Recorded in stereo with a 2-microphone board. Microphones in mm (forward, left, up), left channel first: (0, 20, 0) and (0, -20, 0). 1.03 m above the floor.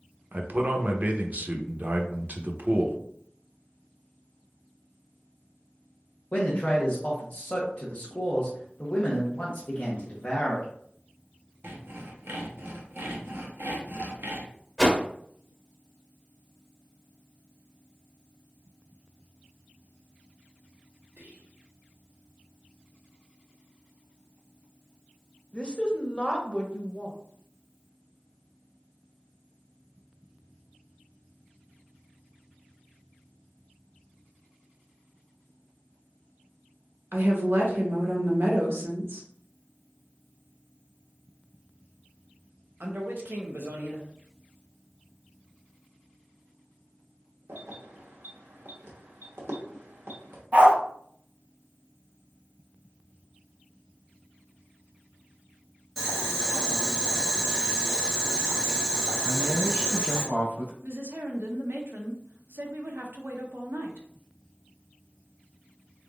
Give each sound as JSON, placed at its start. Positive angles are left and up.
{"t": 0.3, "sound": "a man speaking", "side_deg": -45, "distance_m": 0.7}
{"t": 6.3, "sound": "a man speaking", "side_deg": 30, "distance_m": 0.9}
{"t": 11.6, "sound": "sawing", "side_deg": -65, "distance_m": 0.9}
{"t": 14.8, "sound": "a whoosh", "side_deg": 10, "distance_m": 0.8}
{"t": 21.2, "sound": "whispering", "side_deg": -40, "distance_m": 1.8}
{"t": 25.5, "sound": "a woman speaking", "side_deg": 30, "distance_m": 0.9}
{"t": 37.1, "sound": "a woman speaking", "side_deg": -70, "distance_m": 1.2}
{"t": 42.8, "sound": "a man speaking", "side_deg": -60, "distance_m": 0.9}
{"t": 47.5, "sound": "keys jangling", "side_deg": -85, "distance_m": 1.1}
{"t": 50.5, "sound": "a dog barking", "side_deg": -45, "distance_m": 0.8}
{"t": 56.0, "sound": "boiling", "side_deg": 0, "distance_m": 1.6}
{"t": 59.2, "sound": "a man speaking", "side_deg": -55, "distance_m": 1.9}
{"t": 60.8, "sound": "a woman speaking", "side_deg": -65, "distance_m": 0.9}